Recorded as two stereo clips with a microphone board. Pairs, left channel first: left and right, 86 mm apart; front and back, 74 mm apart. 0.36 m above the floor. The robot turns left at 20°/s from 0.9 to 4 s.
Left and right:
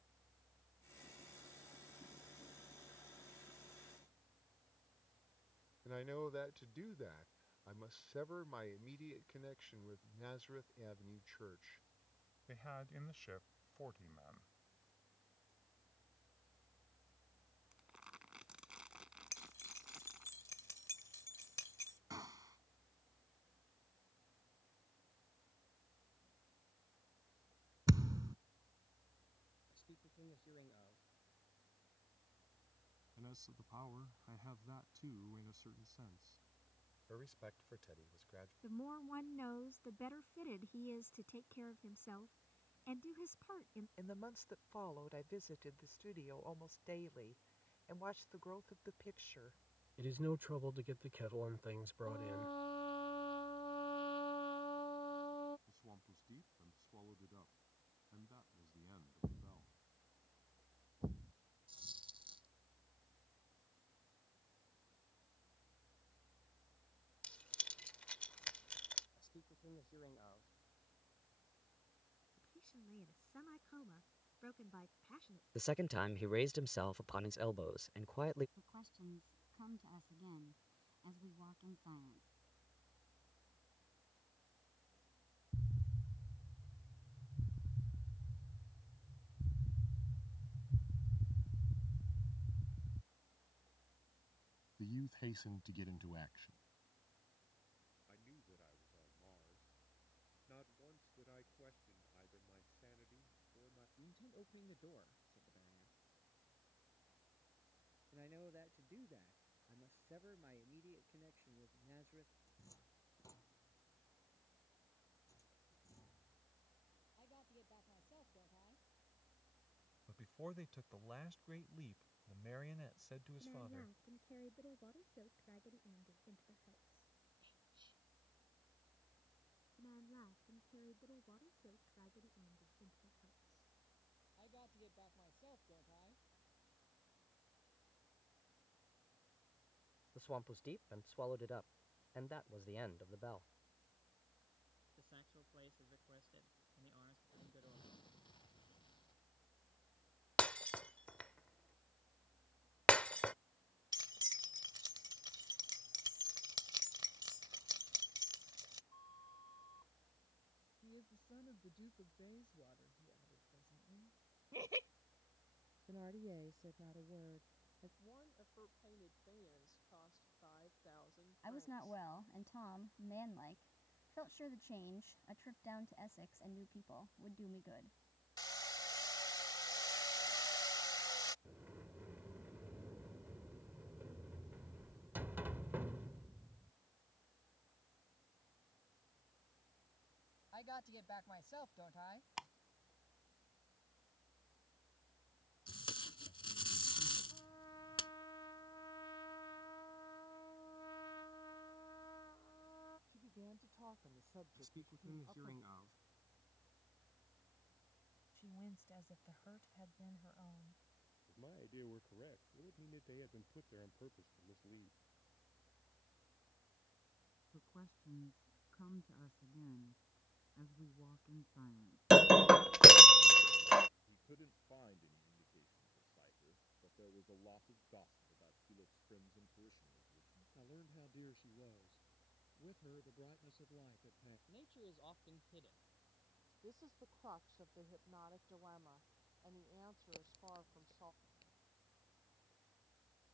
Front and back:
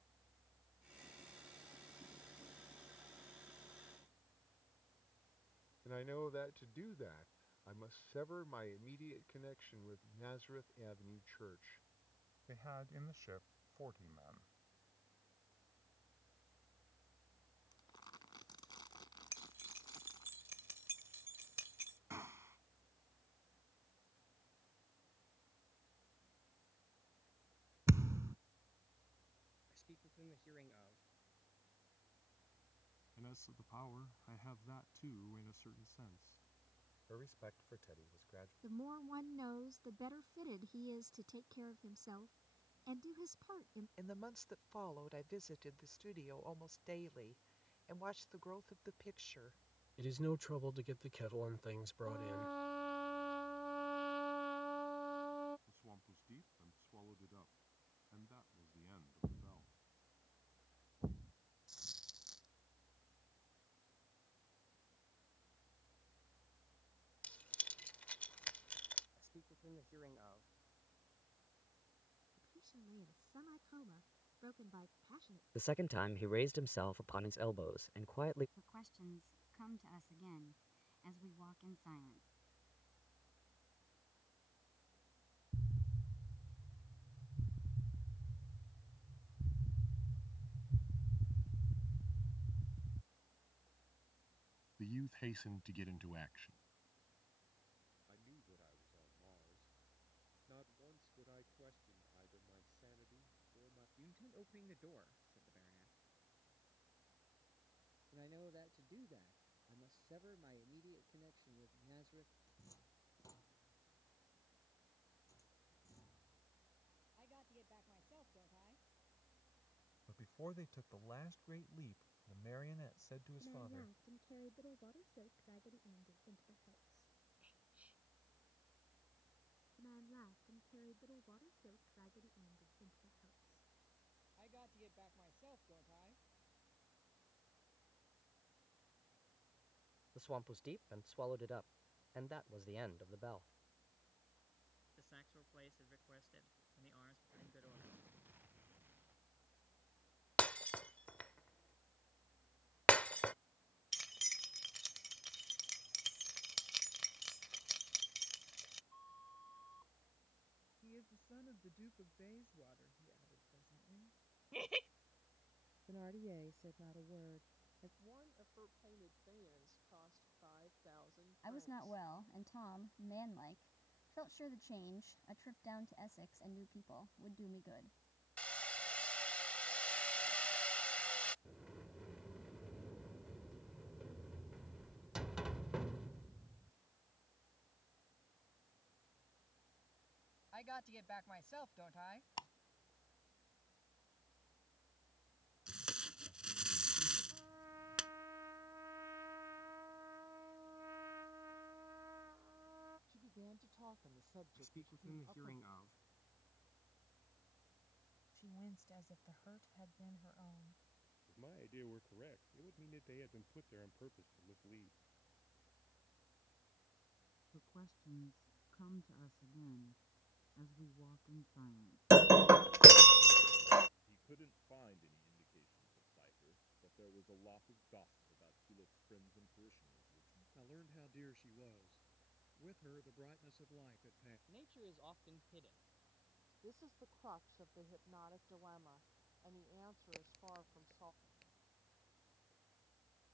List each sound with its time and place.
5.8 s a man speaking: 15° right
12.5 s a man speaking: straight behind
17.7 s crumpling: 10° right
19.3 s keys jangling: 135° left
22.1 s a gunshot: 130° right
27.9 s a thud: 130° right
29.7 s a man speaking: 85° left
33.2 s a man speaking: 50° right
37.1 s a man speaking: 5° left
38.6 s a woman speaking: 155° left
44.0 s a woman speaking: 75° left
50.0 s a man speaking: 100° right
52.1 s a trumpet: 85° left
55.7 s a man speaking: 125° right
59.2 s a thud: 130° right
61.7 s a dropped coin: 100° right
67.2 s keys jangling: 35° left
69.2 s a man speaking: 120° left
72.4 s a woman speaking: 170° left
75.5 s a man speaking: 5° left
78.6 s a woman speaking: 90° right
85.5 s an explosion: 175° right
94.8 s a man speaking: 75° left
98.1 s a man speaking: 160° left
104.0 s a man speaking: 105° left
108.1 s a man speaking: 150° right
112.5 s a cupboard door: 40° left
117.2 s a woman speaking: 110° left
120.1 s a man speaking: straight ahead
123.4 s a woman speaking: 25° left
127.4 s whispering: 110° right
129.8 s a woman speaking: 50° left
134.4 s a woman speaking: 105° left
140.2 s a man speaking: 120° left
145.0 s a man speaking: 95° right
147.3 s tearing paper: 115° left
150.4 s breaking glass: 35° left
153.9 s keys jangling: 95° right
158.9 s a flute: 75° left
160.8 s a woman speaking: 60° left
164.5 s laughter: 100° right
165.9 s a woman speaking: 135° right
168.0 s a woman speaking: 140° left
171.4 s a woman speaking: 35° left
178.4 s hammering: 65° left
181.4 s a sliding door: 110° right
190.5 s a woman speaking: 75° left
192.4 s ticking: 5° right
195.7 s tape being pulled: 100° left
197.3 s a trumpet: 130° left
203.1 s a woman speaking: 145° right
204.6 s a man speaking: 50° right
208.3 s a woman speaking: 35° left
211.3 s a man speaking: 55° left
217.5 s a woman speaking: 25° left
222.1 s breaking glass: 165° right
224.1 s a man speaking: 50° left
230.6 s a man speaking: 80° left
234.5 s a man speaking: 100° left
236.6 s a woman speaking: 135° right
240.1 s a crack: 80° left